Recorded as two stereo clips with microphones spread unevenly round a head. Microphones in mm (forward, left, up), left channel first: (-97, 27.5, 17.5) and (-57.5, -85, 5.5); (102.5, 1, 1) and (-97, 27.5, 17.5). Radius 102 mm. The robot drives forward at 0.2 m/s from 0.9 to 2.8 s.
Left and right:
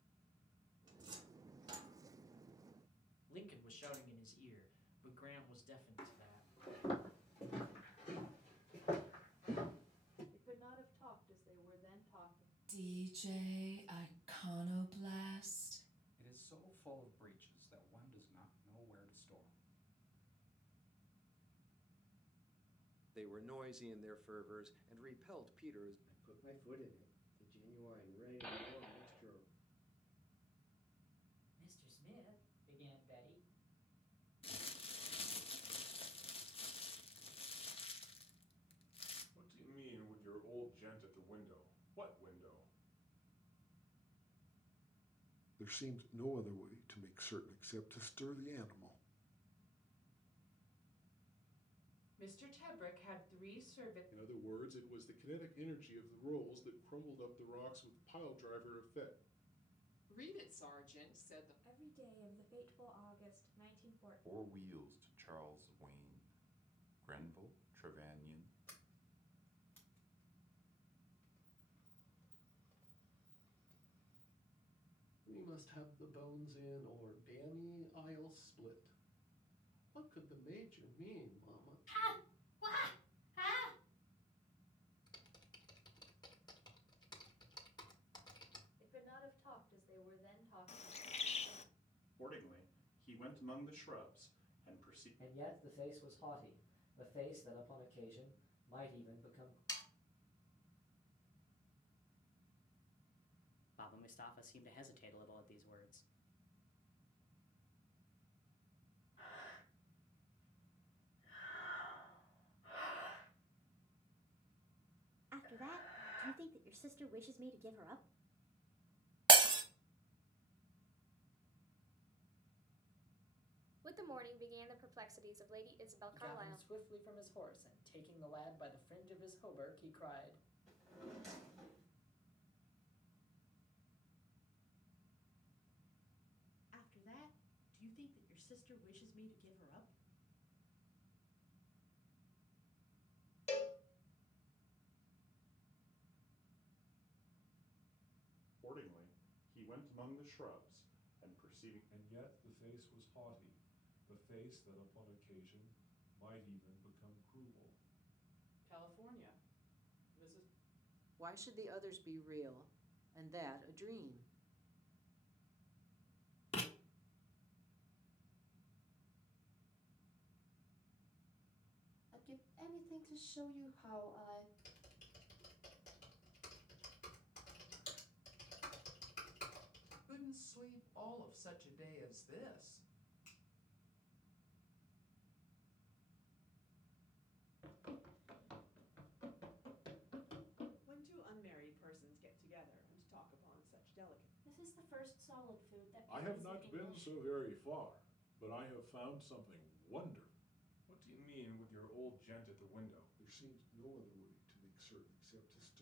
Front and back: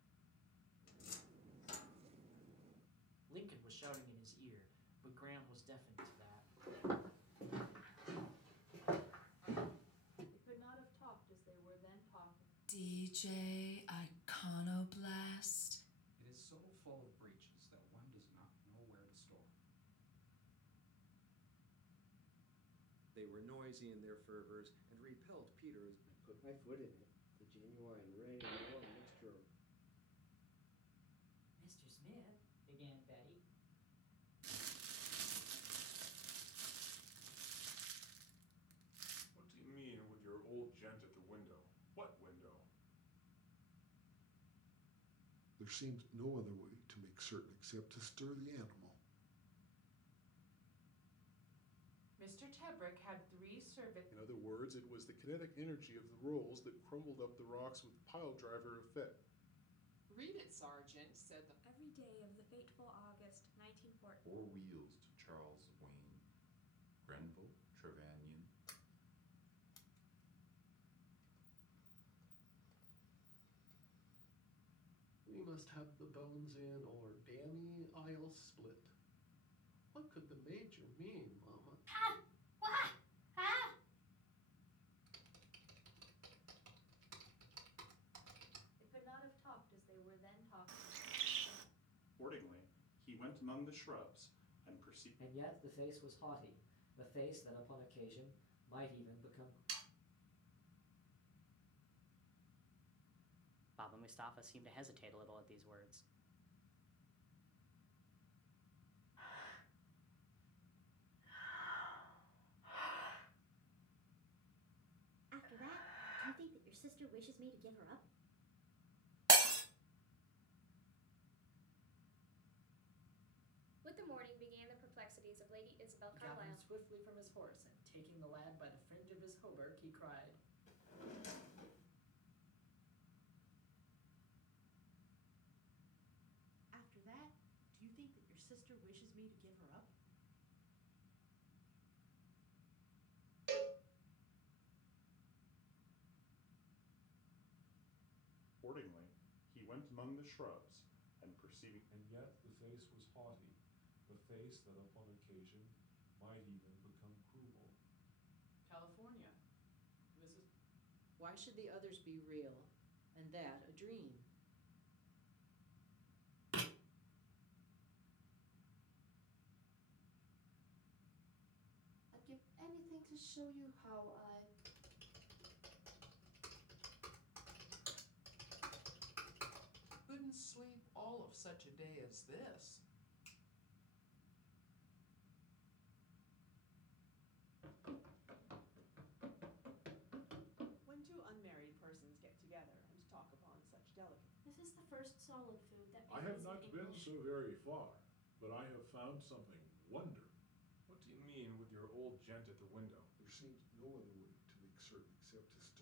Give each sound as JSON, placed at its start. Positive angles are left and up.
{"t": 0.9, "sound": "a cupboard door", "azimuth_deg": -20, "distance_m": 0.8}
{"t": 3.3, "sound": "a man speaking", "azimuth_deg": 100, "distance_m": 1.3}
{"t": 6.0, "sound": "footsteps", "azimuth_deg": 125, "distance_m": 2.0}
{"t": 10.3, "sound": "a woman speaking", "azimuth_deg": 40, "distance_m": 3.0}
{"t": 12.7, "sound": "a woman speaking", "azimuth_deg": 15, "distance_m": 0.6}
{"t": 16.2, "sound": "a man speaking", "azimuth_deg": -175, "distance_m": 1.2}
{"t": 23.1, "sound": "a man speaking", "azimuth_deg": -155, "distance_m": 0.7}
{"t": 26.1, "sound": "a man speaking", "azimuth_deg": 55, "distance_m": 3.5}
{"t": 28.4, "sound": "a gunshot", "azimuth_deg": 180, "distance_m": 1.3}
{"t": 31.6, "sound": "a man speaking", "azimuth_deg": 75, "distance_m": 3.5}
{"t": 34.4, "sound": "crumpling", "azimuth_deg": 155, "distance_m": 0.7}
{"t": 39.4, "sound": "a man speaking", "azimuth_deg": 45, "distance_m": 3.5}
{"t": 45.6, "sound": "a man speaking", "azimuth_deg": -175, "distance_m": 0.8}
{"t": 52.2, "sound": "a woman speaking", "azimuth_deg": 95, "distance_m": 2.5}
{"t": 54.1, "sound": "a man speaking", "azimuth_deg": 70, "distance_m": 0.7}
{"t": 60.1, "sound": "a woman speaking", "azimuth_deg": 110, "distance_m": 1.4}
{"t": 61.6, "sound": "a woman speaking", "azimuth_deg": 30, "distance_m": 1.1}
{"t": 64.2, "sound": "a man speaking", "azimuth_deg": -140, "distance_m": 1.0}
{"t": 68.7, "sound": "a sliding door", "azimuth_deg": 55, "distance_m": 0.9}
{"t": 75.2, "sound": "a woman speaking", "azimuth_deg": 75, "distance_m": 1.5}
{"t": 81.9, "sound": "a scream", "azimuth_deg": 95, "distance_m": 2.5}
{"t": 85.1, "sound": "typing on a keyboard", "azimuth_deg": 165, "distance_m": 1.2}
{"t": 88.8, "sound": "a woman speaking", "azimuth_deg": 65, "distance_m": 3.5}
{"t": 90.7, "sound": "a bird", "azimuth_deg": 145, "distance_m": 0.5}
{"t": 92.2, "sound": "a man speaking", "azimuth_deg": 50, "distance_m": 3.5}
{"t": 95.2, "sound": "a man speaking", "azimuth_deg": 50, "distance_m": 1.7}
{"t": 99.7, "sound": "sawing", "azimuth_deg": 165, "distance_m": 2.0}
{"t": 103.8, "sound": "a man speaking", "azimuth_deg": 90, "distance_m": 0.6}
{"t": 109.2, "sound": "breathing", "azimuth_deg": 60, "distance_m": 2.0}
{"t": 115.3, "sound": "a woman speaking", "azimuth_deg": -145, "distance_m": 0.7}
{"t": 119.3, "sound": "breaking glass", "azimuth_deg": -120, "distance_m": 1.0}
{"t": 123.8, "sound": "a woman speaking", "azimuth_deg": -135, "distance_m": 0.7}
{"t": 126.1, "sound": "a man speaking", "azimuth_deg": 160, "distance_m": 1.6}
{"t": 130.7, "sound": "a drawer", "azimuth_deg": 30, "distance_m": 0.9}
{"t": 136.7, "sound": "a woman speaking", "azimuth_deg": 120, "distance_m": 1.3}
{"t": 143.5, "sound": "a cowbell", "azimuth_deg": 135, "distance_m": 1.7}
{"t": 148.6, "sound": "a man speaking", "azimuth_deg": 50, "distance_m": 0.6}
{"t": 151.9, "sound": "a man speaking", "azimuth_deg": 105, "distance_m": 2.0}
{"t": 158.6, "sound": "a woman speaking", "azimuth_deg": 60, "distance_m": 3.0}
{"t": 161.2, "sound": "a woman speaking", "azimuth_deg": -135, "distance_m": 0.7}
{"t": 166.5, "sound": "writing", "azimuth_deg": 145, "distance_m": 1.6}
{"t": 172.1, "sound": "a woman speaking", "azimuth_deg": -175, "distance_m": 1.2}
{"t": 174.6, "sound": "typing on a keyboard", "azimuth_deg": 95, "distance_m": 2.0}
{"t": 180.1, "sound": "a woman speaking", "azimuth_deg": 55, "distance_m": 1.4}
{"t": 183.2, "sound": "a finger snap", "azimuth_deg": 55, "distance_m": 2.0}
{"t": 187.6, "sound": "running footsteps", "azimuth_deg": -135, "distance_m": 1.5}
{"t": 190.9, "sound": "a woman speaking", "azimuth_deg": 105, "distance_m": 1.5}
{"t": 194.4, "sound": "a woman speaking", "azimuth_deg": 50, "distance_m": 2.5}
{"t": 196.1, "sound": "a man speaking", "azimuth_deg": 165, "distance_m": 1.1}
{"t": 200.9, "sound": "a man speaking", "azimuth_deg": 110, "distance_m": 1.2}
{"t": 203.2, "sound": "a man speaking", "azimuth_deg": 80, "distance_m": 2.5}